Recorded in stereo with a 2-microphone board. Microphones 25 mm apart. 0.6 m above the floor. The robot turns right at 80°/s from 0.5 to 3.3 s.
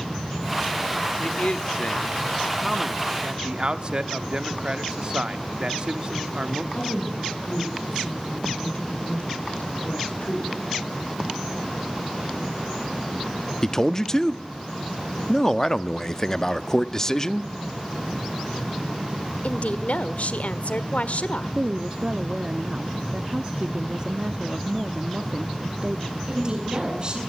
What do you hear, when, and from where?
1.2 s a man speaking: 65° left, 1.0 m; by 6.6 s 125° right, 1.0 m
6.7 s a woman speaking: 85° left, 6.5 m
13.6 s a man speaking: 20° left (ahead or behind), 0.6 m
19.4 s a woman speaking: 70° left (ahead or behind), 1.4 m
21.5 s a woman speaking: 35° right (ahead or behind), 0.7 m
26.3 s a woman speaking: 35° right (ahead or behind), 8 m